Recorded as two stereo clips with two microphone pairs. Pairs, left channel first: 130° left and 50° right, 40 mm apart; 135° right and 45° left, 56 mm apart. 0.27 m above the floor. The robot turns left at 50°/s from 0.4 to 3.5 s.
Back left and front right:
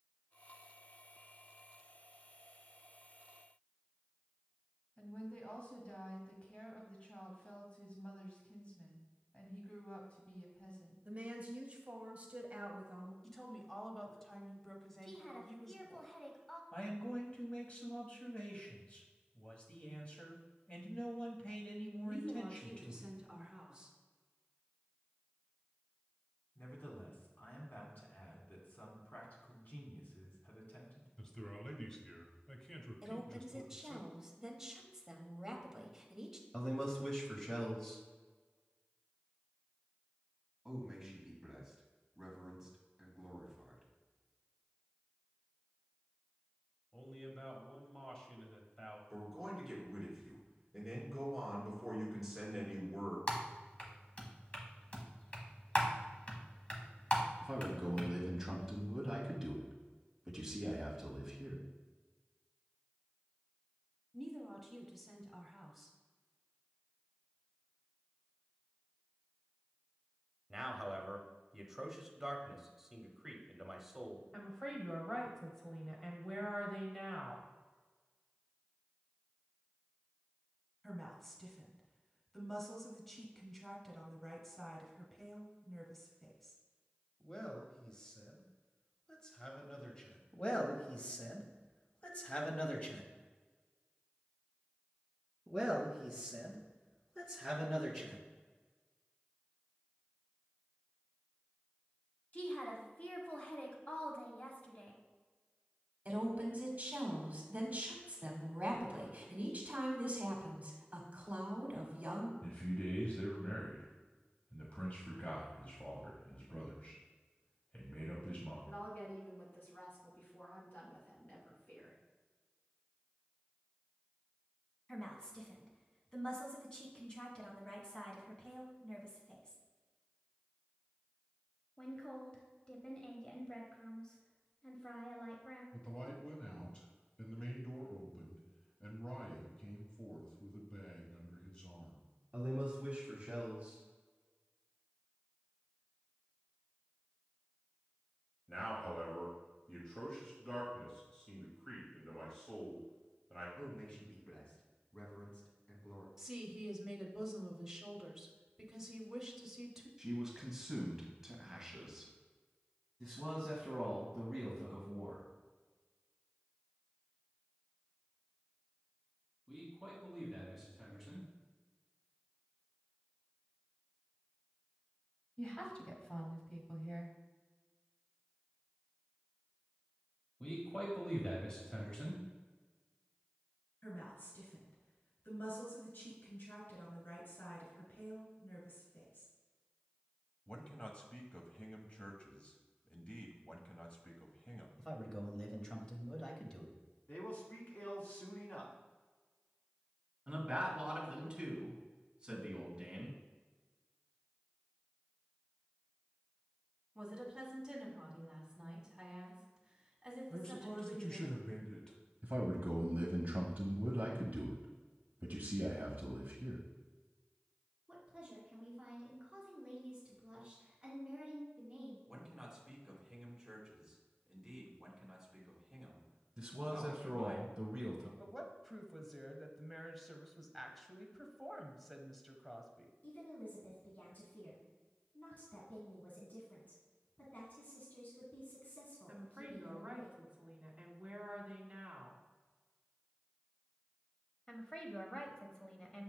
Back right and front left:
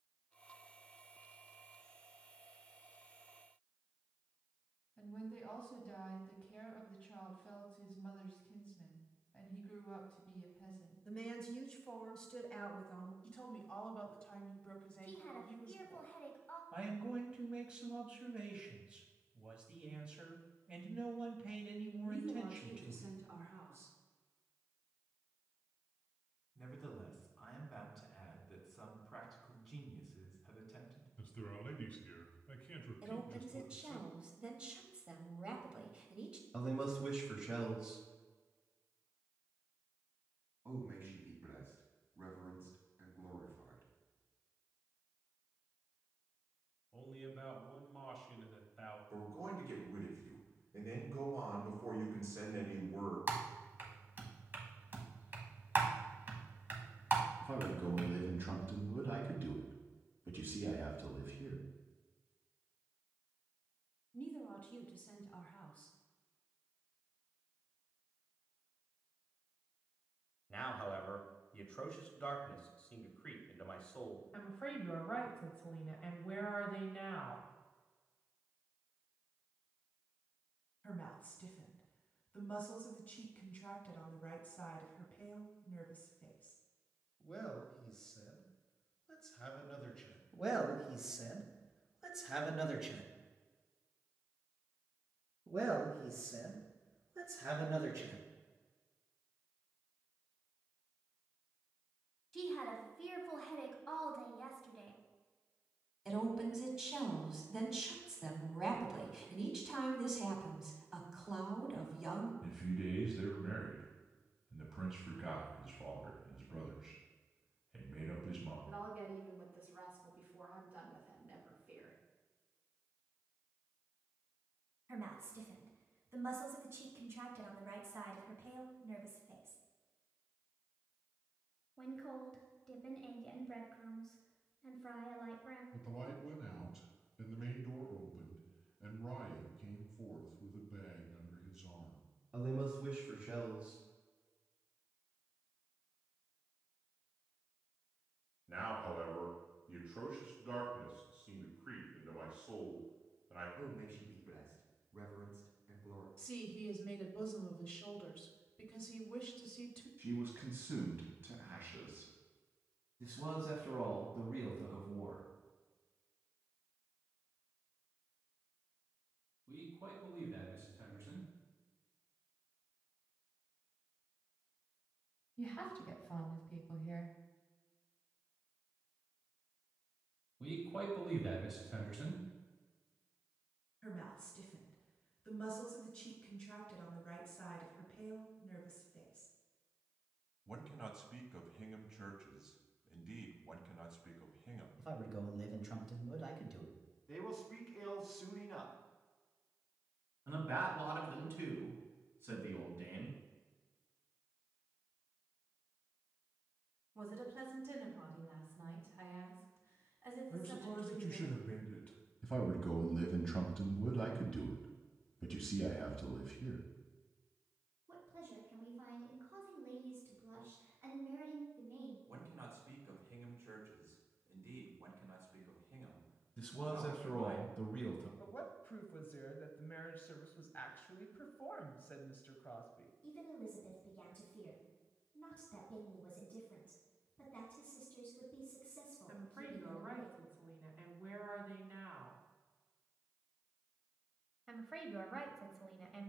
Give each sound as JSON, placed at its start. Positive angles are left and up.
{"t": 5.0, "sound": "a woman speaking", "azimuth_deg": 160, "distance_m": 2.0}
{"t": 11.1, "sound": "a woman speaking", "azimuth_deg": -70, "distance_m": 1.1}
{"t": 13.2, "sound": "a woman speaking", "azimuth_deg": -165, "distance_m": 0.9}
{"t": 15.0, "sound": "a woman speaking", "azimuth_deg": -155, "distance_m": 1.2}
{"t": 16.7, "sound": "a man speaking", "azimuth_deg": 100, "distance_m": 1.3}
{"t": 22.0, "sound": "a woman speaking", "azimuth_deg": 25, "distance_m": 2.0}
{"t": 26.6, "sound": "a man speaking", "azimuth_deg": 135, "distance_m": 2.0}
{"t": 31.2, "sound": "a man speaking", "azimuth_deg": -175, "distance_m": 1.1}
{"t": 33.0, "sound": "a woman speaking", "azimuth_deg": 10, "distance_m": 1.1}
{"t": 36.5, "sound": "a man speaking", "azimuth_deg": 90, "distance_m": 1.4}
{"t": 40.6, "sound": "a man speaking", "azimuth_deg": 30, "distance_m": 2.0}
{"t": 46.9, "sound": "a man speaking", "azimuth_deg": 135, "distance_m": 1.3}
{"t": 49.1, "sound": "a man speaking", "azimuth_deg": 35, "distance_m": 2.5}
{"t": 53.3, "sound": "typing on a keyboard", "azimuth_deg": 80, "distance_m": 1.1}
{"t": 57.4, "sound": "a man speaking", "azimuth_deg": 30, "distance_m": 2.0}
{"t": 64.1, "sound": "a woman speaking", "azimuth_deg": -140, "distance_m": 1.3}
{"t": 70.5, "sound": "a man speaking", "azimuth_deg": -115, "distance_m": 0.9}
{"t": 74.3, "sound": "a woman speaking", "azimuth_deg": -170, "distance_m": 1.4}
{"t": 80.8, "sound": "a woman speaking", "azimuth_deg": -150, "distance_m": 1.4}
{"t": 87.2, "sound": "a man speaking", "azimuth_deg": 165, "distance_m": 1.0}
{"t": 90.3, "sound": "a man speaking", "azimuth_deg": 115, "distance_m": 1.0}
{"t": 95.5, "sound": "a man speaking", "azimuth_deg": 55, "distance_m": 2.5}
{"t": 102.3, "sound": "a woman speaking", "azimuth_deg": 140, "distance_m": 1.4}
{"t": 106.0, "sound": "a woman speaking", "azimuth_deg": -35, "distance_m": 1.7}
{"t": 112.4, "sound": "a man speaking", "azimuth_deg": 120, "distance_m": 1.5}
{"t": 118.7, "sound": "a woman speaking", "azimuth_deg": 95, "distance_m": 2.5}
{"t": 124.9, "sound": "a woman speaking", "azimuth_deg": 65, "distance_m": 2.0}
{"t": 131.8, "sound": "a woman speaking", "azimuth_deg": 155, "distance_m": 1.0}
{"t": 135.7, "sound": "a man speaking", "azimuth_deg": 120, "distance_m": 1.3}
{"t": 142.3, "sound": "a man speaking", "azimuth_deg": -10, "distance_m": 1.7}
{"t": 148.5, "sound": "a man speaking", "azimuth_deg": 80, "distance_m": 1.5}
{"t": 153.6, "sound": "a man speaking", "azimuth_deg": 75, "distance_m": 1.8}
{"t": 156.2, "sound": "a woman speaking", "azimuth_deg": -110, "distance_m": 0.9}
{"t": 160.0, "sound": "a man speaking", "azimuth_deg": 25, "distance_m": 1.3}
{"t": 163.0, "sound": "a man speaking", "azimuth_deg": 50, "distance_m": 1.7}
{"t": 169.5, "sound": "a man speaking", "azimuth_deg": 40, "distance_m": 2.5}
{"t": 175.4, "sound": "a woman speaking", "azimuth_deg": 180, "distance_m": 1.4}
{"t": 180.4, "sound": "a man speaking", "azimuth_deg": 120, "distance_m": 1.4}
{"t": 183.8, "sound": "a woman speaking", "azimuth_deg": 150, "distance_m": 2.5}
{"t": 190.5, "sound": "a man speaking", "azimuth_deg": 110, "distance_m": 1.1}
{"t": 194.8, "sound": "a man speaking", "azimuth_deg": 115, "distance_m": 1.1}
{"t": 197.1, "sound": "a man speaking", "azimuth_deg": 135, "distance_m": 1.8}
{"t": 200.3, "sound": "a man speaking", "azimuth_deg": 15, "distance_m": 2.5}
{"t": 206.9, "sound": "a woman speaking", "azimuth_deg": 20, "distance_m": 2.0}
{"t": 210.3, "sound": "a man speaking", "azimuth_deg": 180, "distance_m": 1.8}
{"t": 212.2, "sound": "a man speaking", "azimuth_deg": -65, "distance_m": 1.3}
{"t": 217.9, "sound": "a woman speaking", "azimuth_deg": 30, "distance_m": 2.5}
{"t": 222.1, "sound": "a man speaking", "azimuth_deg": 30, "distance_m": 2.5}
{"t": 226.4, "sound": "a man speaking", "azimuth_deg": -100, "distance_m": 1.5}
{"t": 228.2, "sound": "a woman speaking", "azimuth_deg": -145, "distance_m": 1.0}
{"t": 233.0, "sound": "a woman speaking", "azimuth_deg": 160, "distance_m": 2.5}
{"t": 239.1, "sound": "a woman speaking", "azimuth_deg": 5, "distance_m": 1.7}
{"t": 244.5, "sound": "a woman speaking", "azimuth_deg": 130, "distance_m": 1.0}